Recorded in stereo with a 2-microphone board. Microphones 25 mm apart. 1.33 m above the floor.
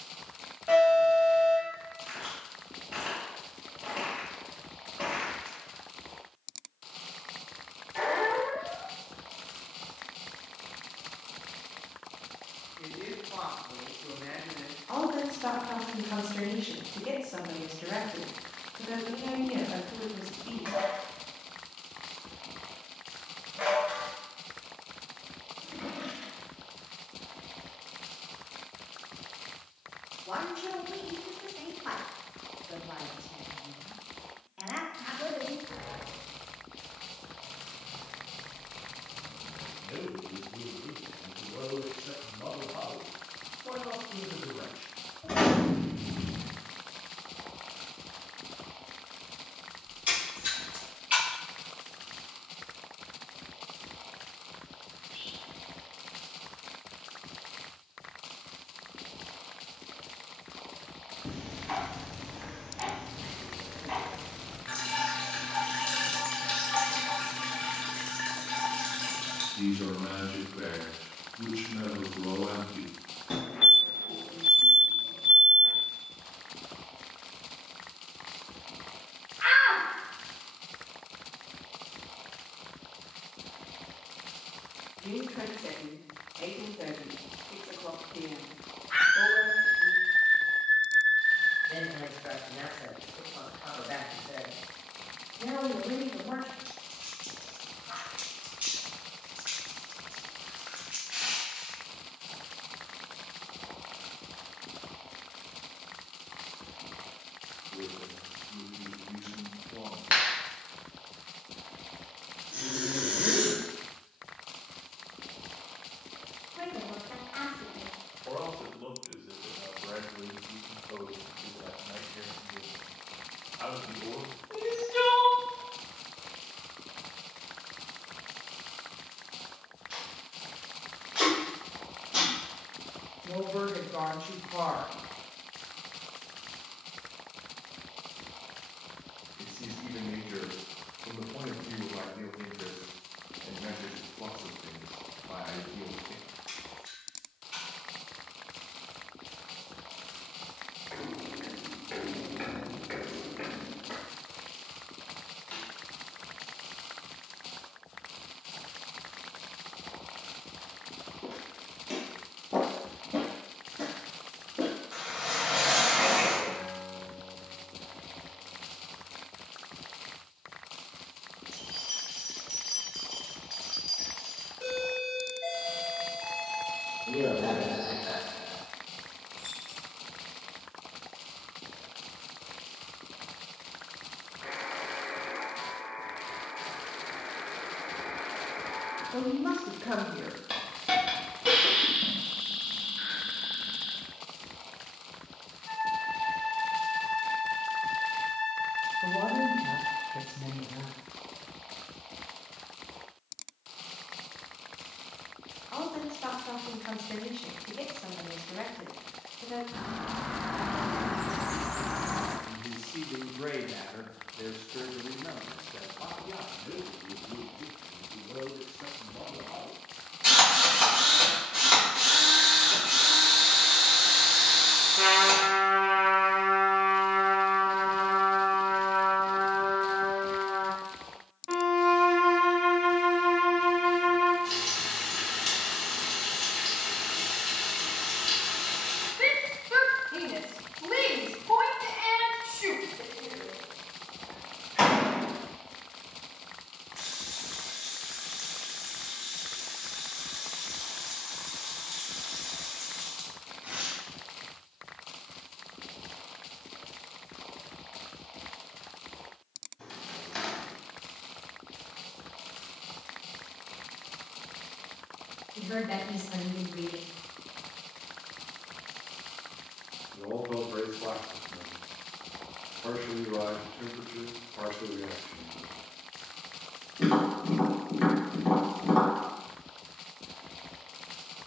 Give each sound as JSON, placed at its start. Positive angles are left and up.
{"t": 0.7, "sound": "an alarm", "side_deg": -60, "distance_m": 1.3}
{"t": 2.0, "sound": "a crack", "side_deg": -50, "distance_m": 2.0}
{"t": 7.9, "sound": "a squeak", "side_deg": -40, "distance_m": 1.9}
{"t": 12.8, "sound": "a man speaking", "side_deg": -25, "distance_m": 0.8}
{"t": 14.9, "sound": "a woman speaking", "side_deg": -10, "distance_m": 1.1}
{"t": 20.6, "sound": "dishes clattering", "side_deg": -70, "distance_m": 0.8}
{"t": 25.6, "sound": "a drawer", "side_deg": -15, "distance_m": 0.5}
{"t": 30.3, "sound": "a woman speaking", "side_deg": -30, "distance_m": 0.9}
{"t": 35.7, "sound": "a sliding door", "side_deg": 15, "distance_m": 1.6}
{"t": 39.8, "sound": "a man speaking", "side_deg": -20, "distance_m": 1.9}
{"t": 45.2, "sound": "a gunshot", "side_deg": 40, "distance_m": 1.1}
{"t": 49.8, "sound": "a splash", "side_deg": -70, "distance_m": 1.3}
{"t": 55.0, "sound": "whispering", "side_deg": -50, "distance_m": 1.9}
{"t": 61.2, "sound": "ticking", "side_deg": -20, "distance_m": 1.7}
{"t": 64.7, "sound": "dripping", "side_deg": 45, "distance_m": 0.8}
{"t": 69.5, "sound": "a man speaking", "side_deg": -15, "distance_m": 1.2}
{"t": 73.3, "sound": "a fire alarm", "side_deg": -25, "distance_m": 1.7}
{"t": 79.4, "sound": "a shout", "side_deg": -70, "distance_m": 0.6}
{"t": 85.0, "sound": "a woman speaking", "side_deg": -20, "distance_m": 1.6}
{"t": 88.9, "sound": "a scream", "side_deg": 55, "distance_m": 1.0}
{"t": 91.7, "sound": "a man speaking", "side_deg": -20, "distance_m": 1.7}
{"t": 96.7, "sound": "a rattle", "side_deg": -75, "distance_m": 1.0}
{"t": 101.1, "sound": "crushing", "side_deg": -25, "distance_m": 0.6}
{"t": 107.7, "sound": "a man speaking", "side_deg": -15, "distance_m": 1.1}
{"t": 110.1, "sound": "a clap", "side_deg": -85, "distance_m": 0.8}
{"t": 112.5, "sound": "a zipper", "side_deg": -70, "distance_m": 0.7}
{"t": 116.6, "sound": "a woman speaking", "side_deg": -40, "distance_m": 1.7}
{"t": 118.2, "sound": "a man speaking", "side_deg": -80, "distance_m": 1.0}
{"t": 124.5, "sound": "crying", "side_deg": 20, "distance_m": 0.8}
{"t": 129.9, "sound": "tape being pulled", "side_deg": -35, "distance_m": 1.7}
{"t": 133.2, "sound": "a woman speaking", "side_deg": -75, "distance_m": 1.1}
{"t": 139.4, "sound": "a man speaking", "side_deg": -75, "distance_m": 0.8}
{"t": 146.2, "sound": "a splash", "side_deg": -20, "distance_m": 1.9}
{"t": 150.9, "sound": "footsteps", "side_deg": 20, "distance_m": 2.0}
{"t": 155.5, "sound": "a snare drum", "side_deg": 65, "distance_m": 0.6}
{"t": 161.2, "sound": "footsteps", "side_deg": -5, "distance_m": 1.6}
{"t": 164.9, "sound": "a whoosh", "side_deg": -35, "distance_m": 0.9}
{"t": 166.5, "sound": "a guitar", "side_deg": -10, "distance_m": 0.8}
{"t": 171.5, "sound": "keys jangling", "side_deg": -15, "distance_m": 1.3}
{"t": 174.6, "sound": "a doorbell", "side_deg": -60, "distance_m": 1.2}
{"t": 179.4, "sound": "keys jangling", "side_deg": -60, "distance_m": 2.0}
{"t": 184.4, "sound": "a buzzer", "side_deg": -35, "distance_m": 0.8}
{"t": 189.1, "sound": "a woman speaking", "side_deg": -60, "distance_m": 0.9}
{"t": 190.5, "sound": "a hiss", "side_deg": -40, "distance_m": 0.9}
{"t": 195.7, "sound": "a flute", "side_deg": 20, "distance_m": 2.0}
{"t": 199.0, "sound": "a woman speaking", "side_deg": 75, "distance_m": 0.5}
{"t": 205.7, "sound": "a woman speaking", "side_deg": 25, "distance_m": 0.7}
{"t": 209.7, "sound": "a bird", "side_deg": 0, "distance_m": 1.4}
{"t": 212.4, "sound": "a man speaking", "side_deg": 30, "distance_m": 0.6}
{"t": 216.6, "sound": "a man speaking", "side_deg": -10, "distance_m": 2.0}
{"t": 220.2, "sound": "a drill", "side_deg": -30, "distance_m": 1.7}
{"t": 225.0, "sound": "a trumpet", "side_deg": -10, "distance_m": 1.4}
{"t": 231.5, "sound": "a violin", "side_deg": -5, "distance_m": 0.7}
{"t": 234.4, "sound": "frying", "side_deg": 0, "distance_m": 1.0}
{"t": 239.2, "sound": "a shout", "side_deg": -80, "distance_m": 0.8}
{"t": 243.0, "sound": "a door slam", "side_deg": 0, "distance_m": 1.7}
{"t": 246.9, "sound": "a running tap", "side_deg": -15, "distance_m": 0.8}
{"t": 253.6, "sound": "tearing paper", "side_deg": -75, "distance_m": 0.6}
{"t": 259.8, "sound": "a crack", "side_deg": 15, "distance_m": 0.8}
{"t": 265.6, "sound": "a woman speaking", "side_deg": -65, "distance_m": 1.9}
{"t": 270.1, "sound": "a man speaking", "side_deg": -70, "distance_m": 1.1}
{"t": 277.0, "sound": "tapping", "side_deg": 0, "distance_m": 1.6}